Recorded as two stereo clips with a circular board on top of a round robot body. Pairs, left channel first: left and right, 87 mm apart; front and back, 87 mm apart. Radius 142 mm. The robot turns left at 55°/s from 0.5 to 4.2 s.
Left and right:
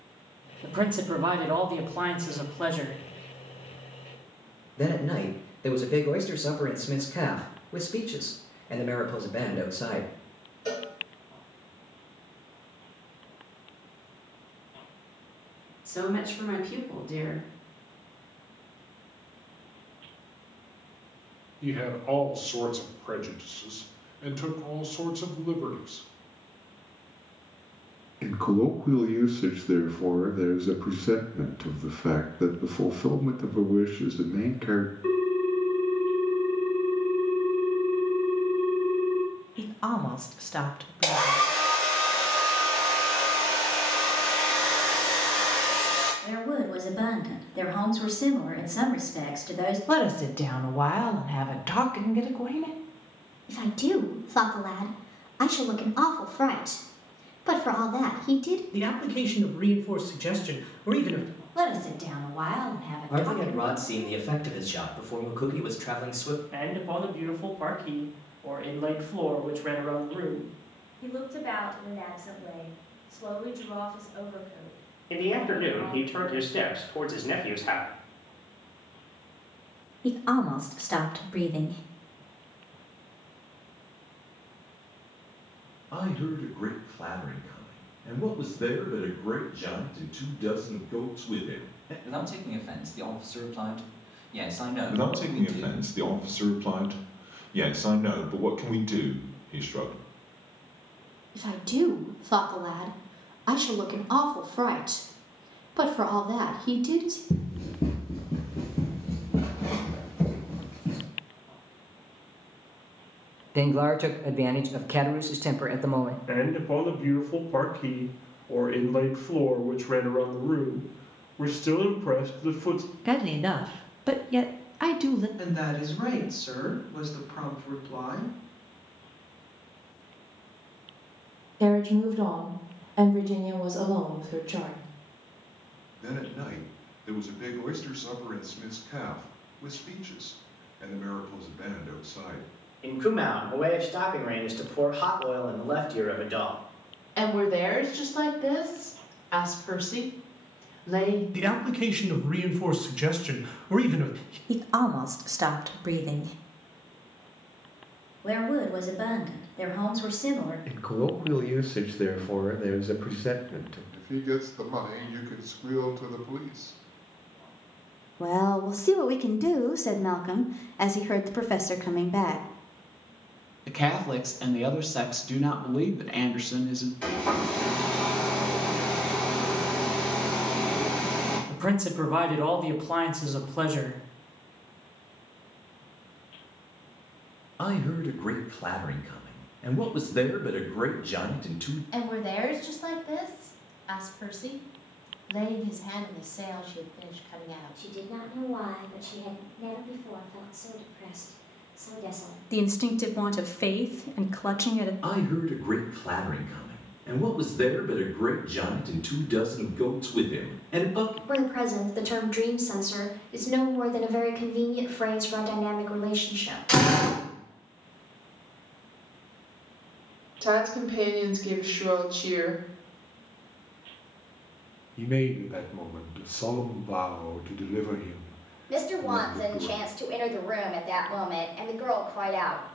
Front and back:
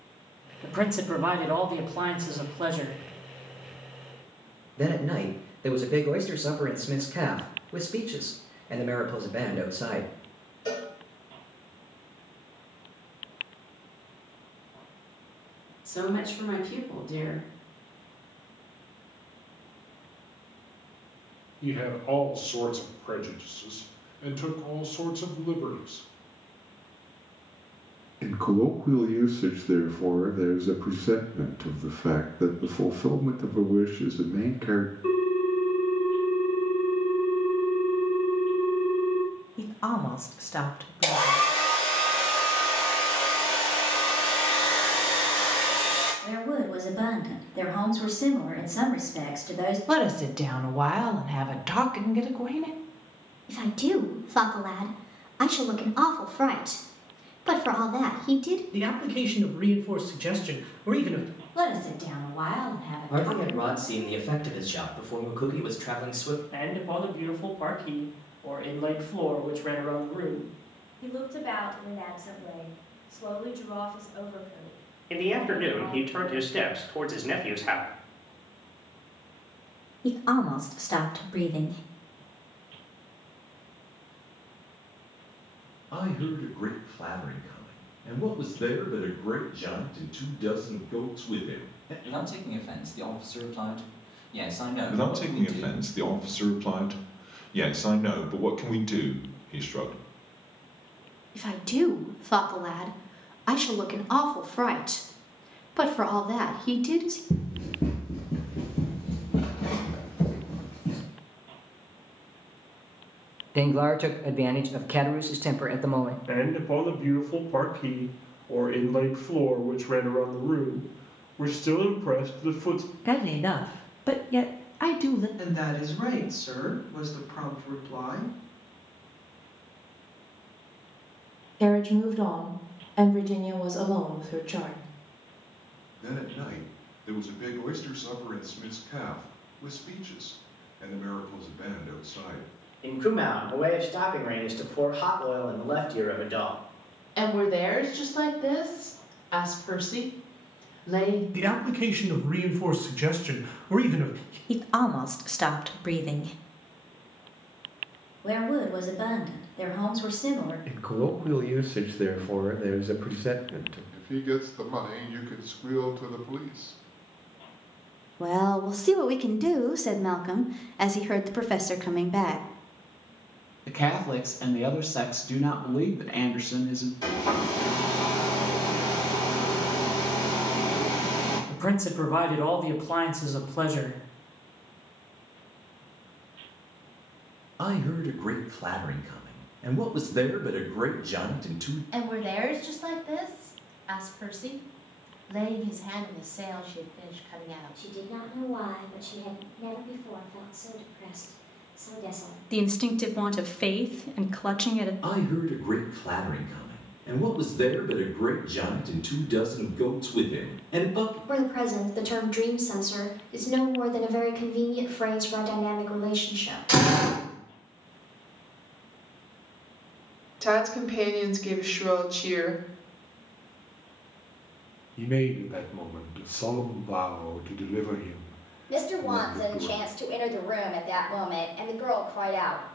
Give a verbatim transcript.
The prince had provided all the appliances of pleasure. Then at night, there was a big oyster supper in Smith's Calf, with speeches, and the Mariposa band outside. So much for my pupil, dear. He had all sorts of prejudices and took all sorts of liberties. In colloquial usage, therefore, there is a presentment of the fact that the fulfillment of a wish is the main character. He almost stopped breathing. Their wood was abundant. Their homes were similar in some respects to those. Let us sit down a while and have a talk and get acquainted. If I do, thought the lad, I shall look an awful fright. But for all that, he did. The application of reinforced suggestion, or even of. Let us sit down a while and have a talk. Hardly had Rod seen the effect of his shot before Mukoki was traveling swift. And upon the beautiful parquet, or inlaid floor which ran around the room. He looked about in an absent way, slowly drew off his overcoat. In the afternoon, he turned his steps towards his nephew's house. He almost stopped breathing. I heard a great clattering coming, and what was there but a great giant and two dozen goats with him? Without taking offense, the officer replied, yes, I know. Without taking offense, the officer replied, yes, I know, but what can we do? He shrugged. If I do, thought the lad, I shall look an awful fright. But for all that, he did. Danglars took advantage of Caderousse's temper at the moment. And upon the beautiful parquet, or inlaid floor which ran around the room, were still impressed the foot. Oddly enough, but yet I do let. And that is right, sir, was the prompt reply. Carriage moved on, and Virginia was alone with her charge. Then at night, there was a big oyster supper in Smith's Calf, with speeches, and the Mariposa band outside. In Kumaun, a way of stopping rain is to pour hot oil in the left ear of a dog. And were theirs just like this? Asked Percy. Lay. The application of reinforced suggestion, or even of. He almost stopped breathing. Where wood was abundant, their homes were similar. In colloquial usage, therefore, there is a presentment. If he gets the money, you can squeal to the police. Well, we'll see what we can do, said Malcolm, as he heard the professor coming back. The Catholics and the other sects do not believe that Anderson is an... The prince had provided all the appliances of pleasure. I heard a great clattering coming, and what was there but a great giant and two... And were theirs just like this? Asked Percy, laying his hand on the sail she had finished cutting out. She did not know why, but she had never before felt so depressed. So desolate. The instinctive want of faith and clutching at it. I heard a great clattering coming, and what was there but a great giant and two dozen goats with him, and buck. For the present, the term dream censor is no more than a very convenient phrase for a dynamic relationship. Todd's companions gave a shrill cheer. He made at that moment a solemn vow to deliver him. Mister Watson chanced to enter the room at that moment, and the girl cried out,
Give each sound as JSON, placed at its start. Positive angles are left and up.
{"t": 0.6, "sound": "a man speaking", "azimuth_deg": -80, "distance_m": 1.0}
{"t": 4.8, "sound": "a man speaking", "azimuth_deg": 135, "distance_m": 0.9}
{"t": 10.7, "sound": "a cowbell", "azimuth_deg": 40, "distance_m": 2.5}
{"t": 15.8, "sound": "a woman speaking", "azimuth_deg": 20, "distance_m": 2.5}
{"t": 21.6, "sound": "a man speaking", "azimuth_deg": 0, "distance_m": 1.5}
{"t": 28.2, "sound": "a man speaking", "azimuth_deg": -175, "distance_m": 1.3}
{"t": 35.0, "sound": "a ringtone", "azimuth_deg": 15, "distance_m": 1.2}
{"t": 39.6, "sound": "a woman speaking", "azimuth_deg": 20, "distance_m": 0.7}
{"t": 41.0, "sound": "a hair dryer", "azimuth_deg": 15, "distance_m": 1.2}
{"t": 46.2, "sound": "a woman speaking", "azimuth_deg": 50, "distance_m": 2.0}
{"t": 49.9, "sound": "a woman speaking", "azimuth_deg": 105, "distance_m": 1.0}
{"t": 53.5, "sound": "a woman speaking", "azimuth_deg": 100, "distance_m": 1.0}
{"t": 58.7, "sound": "a man speaking", "azimuth_deg": 115, "distance_m": 1.2}
{"t": 61.5, "sound": "a woman speaking", "azimuth_deg": 0, "distance_m": 1.7}
{"t": 63.1, "sound": "a man speaking", "azimuth_deg": 35, "distance_m": 1.6}
{"t": 66.5, "sound": "a man speaking", "azimuth_deg": -20, "distance_m": 1.7}
{"t": 71.0, "sound": "a woman speaking", "azimuth_deg": 40, "distance_m": 2.5}
{"t": 75.1, "sound": "a man speaking", "azimuth_deg": 95, "distance_m": 1.1}
{"t": 80.0, "sound": "a woman speaking", "azimuth_deg": 20, "distance_m": 1.7}
{"t": 85.9, "sound": "a man speaking", "azimuth_deg": 25, "distance_m": 1.1}
{"t": 92.0, "sound": "a man speaking", "azimuth_deg": -10, "distance_m": 1.9}
{"t": 94.9, "sound": "a man speaking", "azimuth_deg": -80, "distance_m": 1.1}
{"t": 101.3, "sound": "a woman speaking", "azimuth_deg": -80, "distance_m": 0.9}
{"t": 107.3, "sound": "running footsteps", "azimuth_deg": 120, "distance_m": 0.6}
{"t": 113.5, "sound": "a man speaking", "azimuth_deg": -130, "distance_m": 0.7}
{"t": 116.3, "sound": "a man speaking", "azimuth_deg": 40, "distance_m": 1.3}
{"t": 123.0, "sound": "a woman speaking", "azimuth_deg": -20, "distance_m": 0.6}
{"t": 125.4, "sound": "a woman speaking", "azimuth_deg": 45, "distance_m": 2.0}
{"t": 131.6, "sound": "a woman speaking", "azimuth_deg": -80, "distance_m": 1.3}
{"t": 136.0, "sound": "a man speaking", "azimuth_deg": 5, "distance_m": 2.0}
{"t": 142.8, "sound": "a man speaking", "azimuth_deg": 0, "distance_m": 2.5}
{"t": 147.2, "sound": "a woman speaking", "azimuth_deg": 25, "distance_m": 1.9}
{"t": 151.3, "sound": "a man speaking", "azimuth_deg": -160, "distance_m": 1.0}
{"t": 154.5, "sound": "a woman speaking", "azimuth_deg": -80, "distance_m": 0.7}
{"t": 158.2, "sound": "a woman speaking", "azimuth_deg": 30, "distance_m": 1.6}
{"t": 160.7, "sound": "a man speaking", "azimuth_deg": 145, "distance_m": 0.9}
{"t": 163.9, "sound": "a man speaking", "azimuth_deg": -115, "distance_m": 1.0}
{"t": 168.2, "sound": "a woman speaking", "azimuth_deg": 90, "distance_m": 0.7}
{"t": 173.7, "sound": "a woman speaking", "azimuth_deg": 5, "distance_m": 1.1}
{"t": 177.0, "sound": "a hair dryer", "azimuth_deg": 20, "distance_m": 2.5}
{"t": 181.5, "sound": "a man speaking", "azimuth_deg": -15, "distance_m": 1.2}
{"t": 187.6, "sound": "a man speaking", "azimuth_deg": 150, "distance_m": 0.8}
{"t": 191.9, "sound": "a woman speaking", "azimuth_deg": 120, "distance_m": 1.4}
{"t": 197.8, "sound": "a woman speaking", "azimuth_deg": 30, "distance_m": 2.5}
{"t": 202.5, "sound": "a woman speaking", "azimuth_deg": 75, "distance_m": 0.7}
{"t": 205.0, "sound": "a man speaking", "azimuth_deg": 15, "distance_m": 2.5}
{"t": 211.3, "sound": "a woman speaking", "azimuth_deg": 30, "distance_m": 2.0}
{"t": 216.7, "sound": "a drill", "azimuth_deg": 10, "distance_m": 2.0}
{"t": 220.4, "sound": "a woman speaking", "azimuth_deg": -90, "distance_m": 1.1}
{"t": 225.0, "sound": "a man speaking", "azimuth_deg": 45, "distance_m": 0.8}
{"t": 228.7, "sound": "a woman speaking", "azimuth_deg": 0, "distance_m": 2.5}